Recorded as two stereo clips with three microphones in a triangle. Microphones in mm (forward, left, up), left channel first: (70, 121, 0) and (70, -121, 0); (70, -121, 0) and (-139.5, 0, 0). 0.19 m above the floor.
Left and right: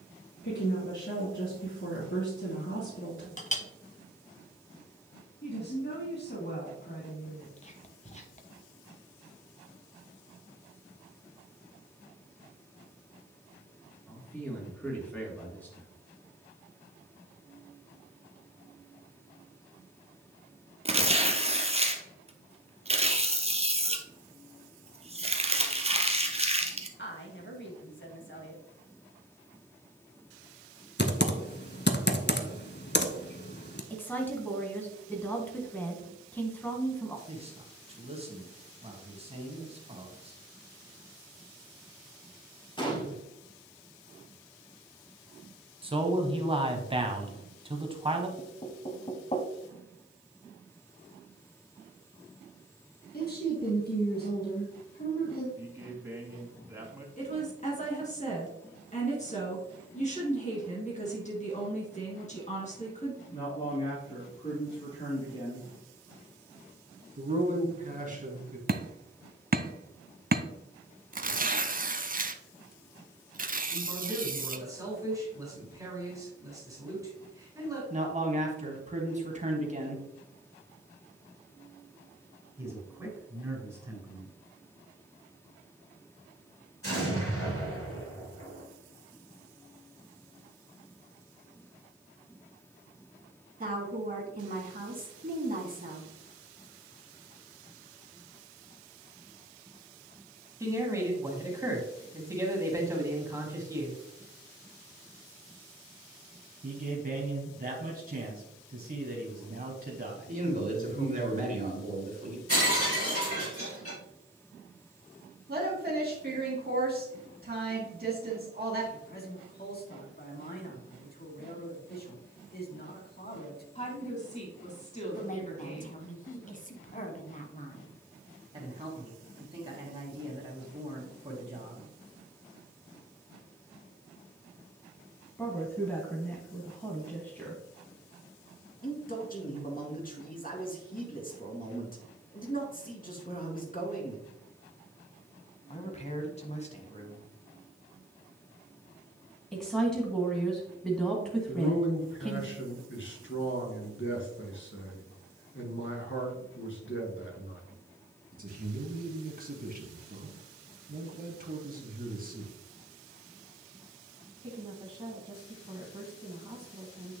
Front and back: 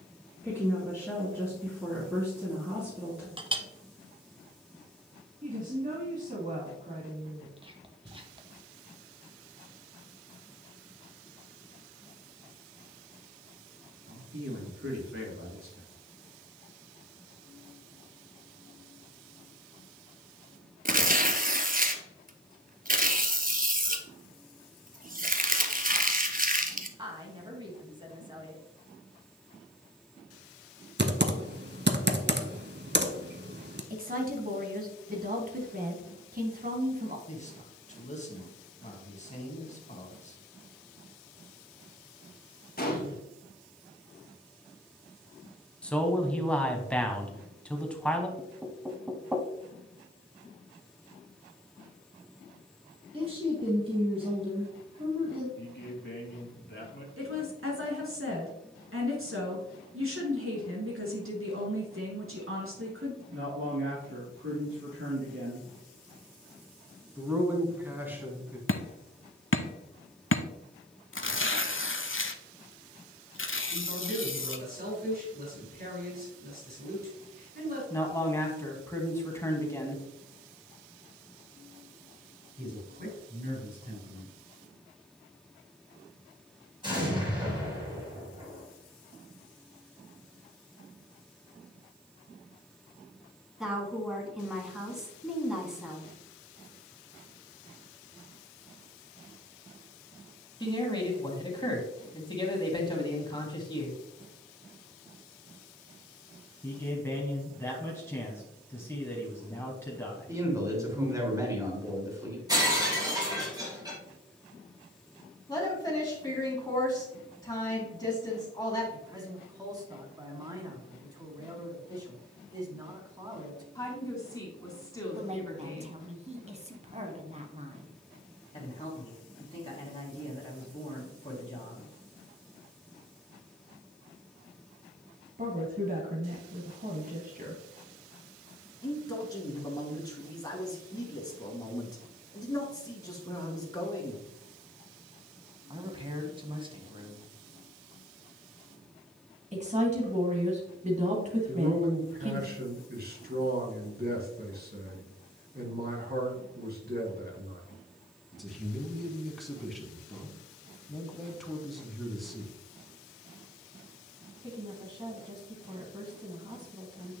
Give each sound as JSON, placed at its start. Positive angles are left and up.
{"t": 0.4, "sound": "a woman speaking", "azimuth_deg": 65, "distance_m": 2.5}
{"t": 3.4, "sound": "a clink", "azimuth_deg": 105, "distance_m": 0.7}
{"t": 5.4, "sound": "a woman speaking", "azimuth_deg": 105, "distance_m": 1.9}
{"t": 7.6, "sound": "whispering", "azimuth_deg": 110, "distance_m": 1.2}
{"t": 14.1, "sound": "a man speaking", "azimuth_deg": 170, "distance_m": 3.0}
{"t": 20.9, "sound": "tearing paper", "azimuth_deg": -150, "distance_m": 0.8}
{"t": 27.0, "sound": "a woman speaking", "azimuth_deg": 85, "distance_m": 1.8}
{"t": 31.0, "sound": "typing on a keyboard", "azimuth_deg": 120, "distance_m": 0.7}
{"t": 33.9, "sound": "a woman speaking", "azimuth_deg": 165, "distance_m": 1.3}
{"t": 37.3, "sound": "a man speaking", "azimuth_deg": -50, "distance_m": 1.5}
{"t": 42.8, "sound": "a gunshot", "azimuth_deg": 20, "distance_m": 1.9}
{"t": 45.8, "sound": "a man speaking", "azimuth_deg": -110, "distance_m": 1.0}
{"t": 48.4, "sound": "knocking", "azimuth_deg": 75, "distance_m": 0.8}
{"t": 53.1, "sound": "a woman speaking", "azimuth_deg": 95, "distance_m": 1.6}
{"t": 55.6, "sound": "a man speaking", "azimuth_deg": -15, "distance_m": 2.0}
{"t": 57.2, "sound": "a woman speaking", "azimuth_deg": 145, "distance_m": 2.0}
{"t": 63.3, "sound": "a man speaking", "azimuth_deg": 150, "distance_m": 2.5}
{"t": 67.2, "sound": "a man speaking", "azimuth_deg": -130, "distance_m": 1.6}
{"t": 68.7, "sound": "hammering", "azimuth_deg": -45, "distance_m": 0.6}
{"t": 71.1, "sound": "tearing paper", "azimuth_deg": -40, "distance_m": 0.6}
{"t": 73.7, "sound": "a man speaking", "azimuth_deg": -165, "distance_m": 3.5}
{"t": 77.9, "sound": "a man speaking", "azimuth_deg": -95, "distance_m": 1.5}
{"t": 82.6, "sound": "a man speaking", "azimuth_deg": -170, "distance_m": 3.5}
{"t": 86.8, "sound": "an explosion", "azimuth_deg": 80, "distance_m": 4.0}
{"t": 93.6, "sound": "a woman speaking", "azimuth_deg": -125, "distance_m": 1.9}
{"t": 100.6, "sound": "a man speaking", "azimuth_deg": -40, "distance_m": 1.5}
{"t": 106.6, "sound": "a man speaking", "azimuth_deg": -105, "distance_m": 1.2}
{"t": 110.3, "sound": "a man speaking", "azimuth_deg": -135, "distance_m": 3.0}
{"t": 112.5, "sound": "breaking glass", "azimuth_deg": 75, "distance_m": 3.0}
{"t": 115.5, "sound": "a woman speaking", "azimuth_deg": -95, "distance_m": 1.9}
{"t": 118.9, "sound": "a man speaking", "azimuth_deg": 85, "distance_m": 2.0}
{"t": 123.8, "sound": "a woman speaking", "azimuth_deg": 40, "distance_m": 2.0}
{"t": 125.2, "sound": "a woman speaking", "azimuth_deg": 110, "distance_m": 1.1}
{"t": 128.5, "sound": "a woman speaking", "azimuth_deg": -55, "distance_m": 1.7}
{"t": 135.4, "sound": "a woman speaking", "azimuth_deg": 165, "distance_m": 1.2}
{"t": 138.8, "sound": "a man speaking", "azimuth_deg": 40, "distance_m": 2.0}
{"t": 145.7, "sound": "a man speaking", "azimuth_deg": 105, "distance_m": 1.2}
{"t": 149.5, "sound": "a woman speaking", "azimuth_deg": 175, "distance_m": 1.5}
{"t": 151.5, "sound": "a man speaking", "azimuth_deg": 110, "distance_m": 1.9}
{"t": 158.3, "sound": "a man speaking", "azimuth_deg": -120, "distance_m": 1.6}
{"t": 164.4, "sound": "a woman speaking", "azimuth_deg": -145, "distance_m": 1.4}